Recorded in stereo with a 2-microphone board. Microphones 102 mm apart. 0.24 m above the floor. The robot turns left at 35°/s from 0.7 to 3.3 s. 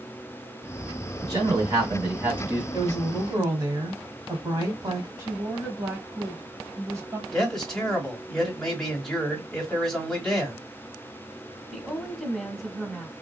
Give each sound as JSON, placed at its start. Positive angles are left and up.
{"t": 1.2, "sound": "a man speaking", "azimuth_deg": -105, "distance_m": 1.7}
{"t": 2.7, "sound": "a woman speaking", "side_deg": -30, "distance_m": 1.3}
{"t": 5.2, "sound": "a woman speaking", "side_deg": -30, "distance_m": 1.1}
{"t": 7.3, "sound": "a man speaking", "side_deg": 5, "distance_m": 1.6}
{"t": 11.7, "sound": "a woman speaking", "side_deg": 0, "distance_m": 1.0}